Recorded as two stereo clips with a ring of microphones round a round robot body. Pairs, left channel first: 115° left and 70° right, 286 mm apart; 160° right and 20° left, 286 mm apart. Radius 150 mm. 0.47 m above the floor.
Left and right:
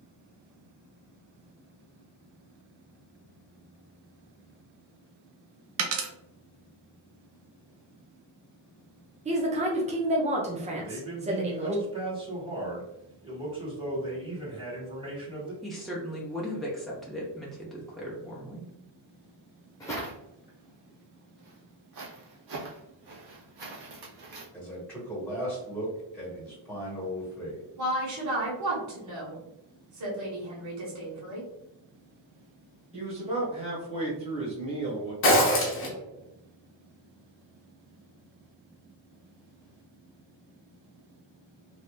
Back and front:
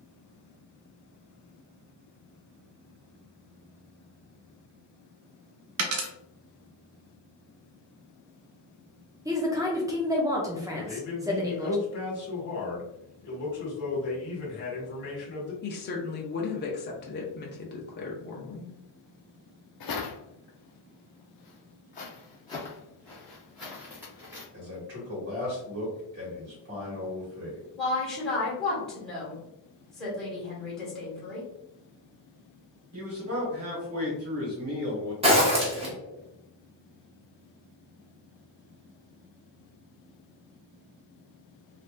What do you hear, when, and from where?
5.8 s a dropped coin: 25° right, 0.5 m
9.2 s a woman speaking: 40° right, 0.8 m
10.8 s a man speaking: 135° right, 1.5 m
15.6 s a woman speaking: 160° right, 0.8 m
19.8 s footsteps: 170° right, 1.0 m; by 24.4 s 60° right, 1.9 m
24.5 s a man speaking: 30° left, 1.4 m
27.8 s a woman speaking: 70° right, 1.8 m
32.9 s a man speaking: straight ahead, 1.5 m
35.2 s a zipper: 85° left, 1.0 m